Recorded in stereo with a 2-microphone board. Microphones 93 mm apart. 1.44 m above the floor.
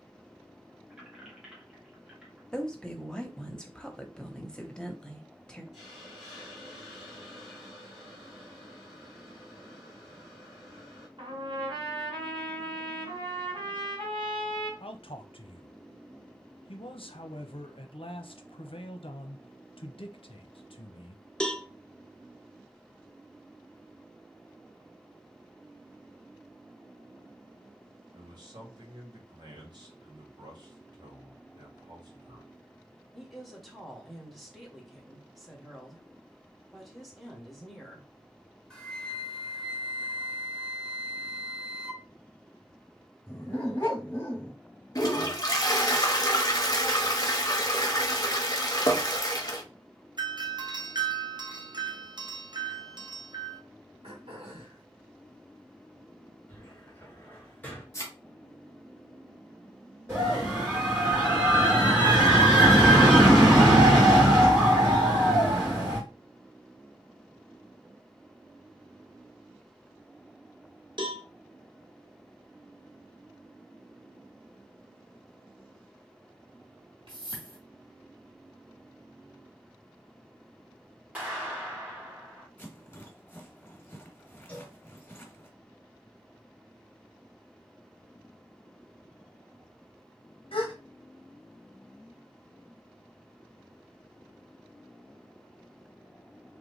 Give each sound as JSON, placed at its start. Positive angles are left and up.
{"t": 0.9, "sound": "keys jangling", "side_deg": -10, "distance_m": 1.8}
{"t": 2.5, "sound": "a woman speaking", "side_deg": 10, "distance_m": 1.0}
{"t": 5.7, "sound": "a hiss", "side_deg": 0, "distance_m": 3.0}
{"t": 11.2, "sound": "a trumpet", "side_deg": -60, "distance_m": 2.5}
{"t": 14.8, "sound": "a man speaking", "side_deg": 70, "distance_m": 0.7}
{"t": 21.4, "sound": "a cowbell", "side_deg": 10, "distance_m": 0.6}
{"t": 28.1, "sound": "a man speaking", "side_deg": -45, "distance_m": 2.0}
{"t": 33.1, "sound": "a woman speaking", "side_deg": 0, "distance_m": 1.6}
{"t": 38.7, "sound": "a flute", "side_deg": 10, "distance_m": 2.5}
{"t": 43.3, "sound": "a dog barking", "side_deg": 25, "distance_m": 2.5}
{"t": 45.0, "sound": "a toilet flushing", "side_deg": 40, "distance_m": 0.9}
{"t": 50.2, "sound": "a doorbell", "side_deg": -50, "distance_m": 0.7}
{"t": 54.0, "sound": "throat clearing", "side_deg": -85, "distance_m": 2.0}
{"t": 56.5, "sound": "a cupboard door", "side_deg": 20, "distance_m": 1.8}
{"t": 57.9, "sound": "a thud", "side_deg": 30, "distance_m": 1.1}
{"t": 60.1, "sound": "a scream", "side_deg": -25, "distance_m": 2.5}
{"t": 71.0, "sound": "a cowbell", "side_deg": -55, "distance_m": 1.1}
{"t": 77.1, "sound": "a whoosh", "side_deg": -60, "distance_m": 2.0}
{"t": 81.2, "sound": "a clap", "side_deg": -15, "distance_m": 2.5}
{"t": 82.6, "sound": "a rattle", "side_deg": 20, "distance_m": 1.4}
{"t": 84.5, "sound": "a cowbell", "side_deg": 15, "distance_m": 2.5}
{"t": 90.5, "sound": "a gasp", "side_deg": 65, "distance_m": 0.9}